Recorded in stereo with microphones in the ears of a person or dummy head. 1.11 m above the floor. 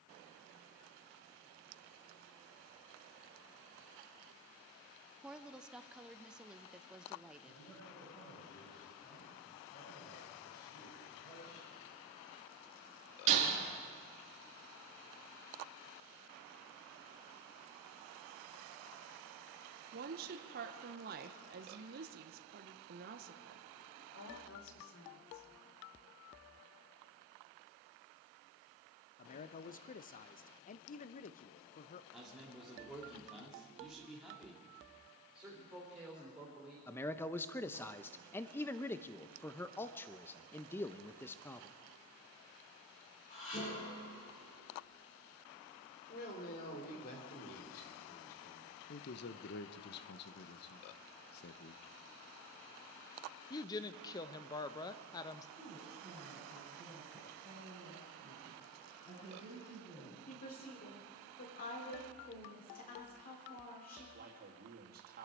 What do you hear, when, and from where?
5.2 s a woman speaking: 5° right (ahead or behind), 0.5 m
7.4 s a man speaking: 35° left (ahead or behind), 8 m
13.3 s breaking glass: 35° right (ahead or behind), 4.5 m
19.9 s a woman speaking: 50° right (ahead or behind), 0.8 m
24.1 s a woman speaking: 80° left, 2 m
29.2 s a man speaking: 40° left (ahead or behind), 0.5 m
32.1 s a man speaking: centre (ahead or behind), 2 m
35.4 s a man speaking: 5° right (ahead or behind), 3.5 m
36.9 s a man speaking: 15° left (ahead or behind), 0.6 m
43.3 s dishes clattering: 40° left (ahead or behind), 7 m
46.1 s a man speaking: 50° left (ahead or behind), 3 m
48.9 s a man speaking: 55° left (ahead or behind), 0.8 m
53.5 s a woman speaking: 20° left (ahead or behind), 0.7 m
55.6 s a woman speaking: 25° left (ahead or behind), 6.5 m
60.3 s a woman speaking: 45° left (ahead or behind), 2.5 m
64.1 s a man speaking: 50° right (ahead or behind), 2 m